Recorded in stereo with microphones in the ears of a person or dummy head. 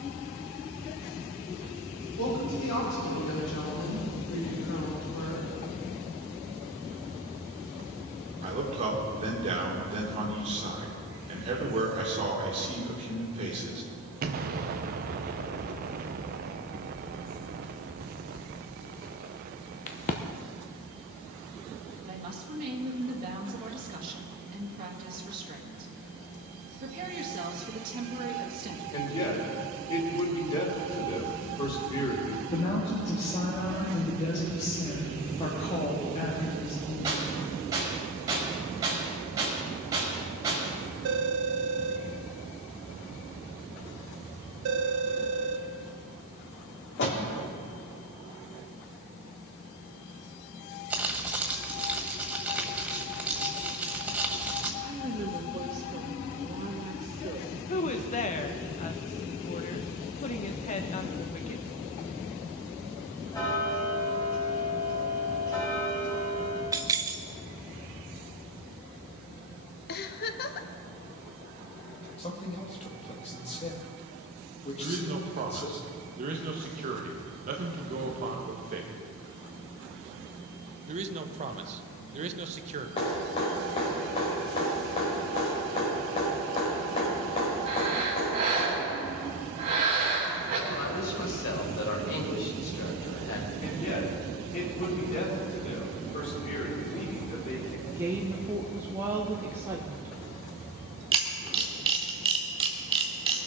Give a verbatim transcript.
Welcome to the Oxford, young gentlemen. Greeted Colonel Clerk. I looked up, then down, then on each side, and everywhere I saw a sea of human faces. I must remain within the bounds of our discussion and practice restraint. Prepare yourselves for the temporary abstention. And yet, it would be deathful to them, persevering. The mountains of Sinai and the desert of Sin are called Athens. Who is there? asked the porter, putting his head out of the wicket. Something else took place instead. Which there is no promise. There is no security. Nothing to go upon but faith. There is no promise. There is no security. That our English instructor had. And yet, it would be deathful to them, persevering, believing that they can. Gay in the fort was wild with excitement.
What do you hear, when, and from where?
2.2 s a woman speaking: 65° left (ahead or behind), 4 m
8.4 s a man speaking: 35° right (ahead or behind), 3 m
14.2 s an explosion: 45° right (ahead or behind), 0.8 m
19.9 s a crack: 40° left (ahead or behind), 0.9 m
22.0 s a woman speaking: 50° right (ahead or behind), 1.6 m
28.9 s a man speaking: 40° left (ahead or behind), 2.5 m
32.5 s a woman speaking: 30° left (ahead or behind), 2.0 m
37.0 s a gunshot: 20° right (ahead or behind), 5.5 m
41.0 s a phone ringing: 65° right (ahead or behind), 0.9 m
47.0 s a door slam: 60° left (ahead or behind), 3 m
50.9 s crumpling: 10° right (ahead or behind), 1.7 m
54.8 s a woman speaking: 35° right (ahead or behind), 1.3 m
57.7 s a woman speaking: 40° left (ahead or behind), 1.1 m
63.3 s ticking: 15° left (ahead or behind), 5.5 m
66.7 s keys jangling: 15° right (ahead or behind), 0.5 m
69.9 s a giggle: 50° left (ahead or behind), 0.9 m
72.2 s a man speaking: 30° left (ahead or behind), 2 m
74.8 s a man speaking: 40° right (ahead or behind), 1.4 m
80.9 s a man speaking: 35° right (ahead or behind), 1.1 m
83.0 s dripping: 35° left (ahead or behind), 5 m
87.7 s breathing: 35° right (ahead or behind), 3 m
90.7 s a woman speaking: 60° left (ahead or behind), 5 m
93.6 s a man speaking: 40° left (ahead or behind), 4 m
97.9 s a woman speaking: 15° right (ahead or behind), 1.1 m
101.1 s a camera shutter: 25° right (ahead or behind), 1.0 m